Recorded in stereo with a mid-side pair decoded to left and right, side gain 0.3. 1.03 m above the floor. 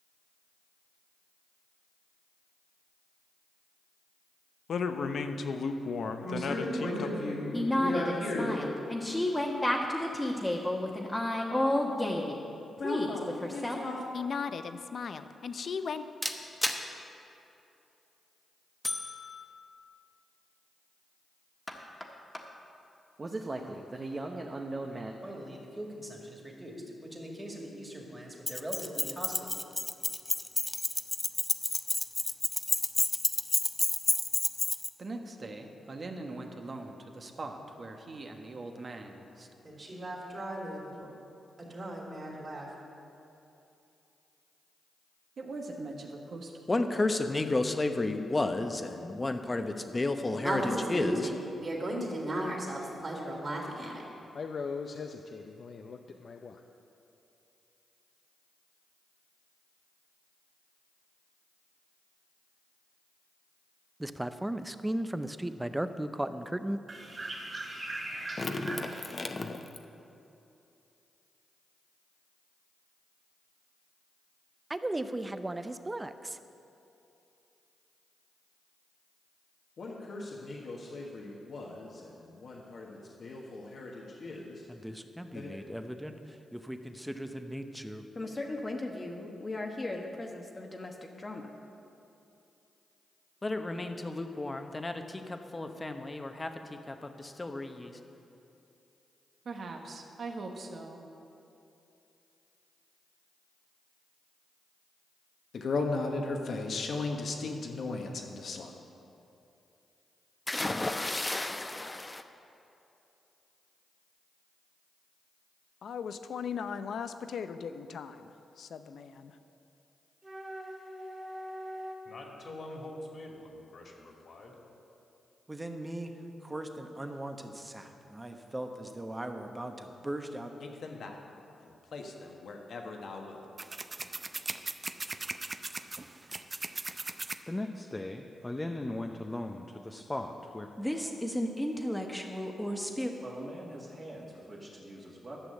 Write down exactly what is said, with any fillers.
Let it remain till lukewarm, then add a teacup. He nodded and smiled, and she went back to the tea table with an eye all gaiety. Pleased with herself, he nodded and smiled, and she went... Was it likely that a young and unknown man... Finally, the fuel consumption is reduced, which in the case of the eastern plants with their relatively costly... The next day, Olenin went alone to the spot where he and the old man stood. Then she laughed dryly a little, a dry, mad laugh. It wasn't much of a post. One curse of Negro slavery was, and one part of its baleful heritage is... We are going to deny ourselves the pleasure of laughing at it. I rose hesitatingly and looked at my watch. This platform is screened from the street by dark blue cotton curtain. I believe we had one of his books. One curse of Negro slavery was, and one part of its baleful heritage is... And this can be made evident if we consider the nature... From a certain point of view, we are here in the presence of a domestic drama. Let it remain till lukewarm, then add a teacupful of family or half a teacup of distillery yeast. Perhaps. I hope so. The girl nodded her face, showing distinct annoyance and dislike. I was twenty-nine last potato digging time, said the man. Not till Umholtz made one, Gresham replied. Within me coursed an unwanted sap, and I felt as though I were about to burst out. Take them back, and place them wherever thou wilt. The next day, Olenin went alone to the spot where... This is an intellectual or spirit... Well, a man has hands with which to use his weapon.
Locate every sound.
4.7 s a man speaking: 65° left, 0.8 m
6.2 s a woman speaking: 65° left, 3 m
7.5 s a woman speaking: 10° left, 1.3 m
12.8 s a woman speaking: 60° left, 2.5 m
14.1 s a woman speaking: 55° left, 0.6 m
16.2 s a camera shutter: 5° right, 1.1 m
18.8 s a buzzer: 20° left, 1.0 m
21.7 s knocking: 10° left, 1.5 m
23.2 s a man speaking: 40° right, 0.8 m
25.2 s a man speaking: 20° right, 2.5 m
28.5 s keys jangling: 15° left, 0.5 m
35.0 s a man speaking: 50° right, 1.2 m
39.6 s a woman speaking: 50° right, 3.5 m
45.4 s a woman speaking: 70° right, 1.2 m
46.7 s a man speaking: 25° left, 0.9 m
50.4 s a woman speaking: 45° right, 3 m
54.4 s a man speaking: 55° left, 0.6 m
64.0 s a man speaking: 15° right, 0.5 m
66.9 s a bird: 40° right, 3.5 m
68.4 s dripping: 35° left, 0.7 m
74.7 s a woman speaking: 30° right, 0.6 m
79.8 s a man speaking: 65° left, 1.5 m
84.7 s a man speaking: 5° right, 0.8 m
88.2 s a woman speaking: 30° left, 1.1 m
93.4 s a man speaking: 20° left, 1.0 m
99.5 s a woman speaking: 65° right, 1.3 m
105.5 s a man speaking: 65° left, 1.3 m
110.5 s a splash: 15° left, 0.7 m
115.8 s a woman speaking: 70° left, 0.6 m
120.2 s a flute: 30° right, 2.5 m
122.0 s a man speaking: 50° left, 2.5 m
125.5 s a man speaking: 25° right, 1.1 m
130.6 s a man speaking: 65° left, 1.5 m
133.6 s scissors: 35° right, 0.5 m
137.5 s a man speaking: 15° left, 0.7 m
140.8 s a woman speaking: 5° right, 1.6 m
143.2 s a man speaking: 40° right, 2 m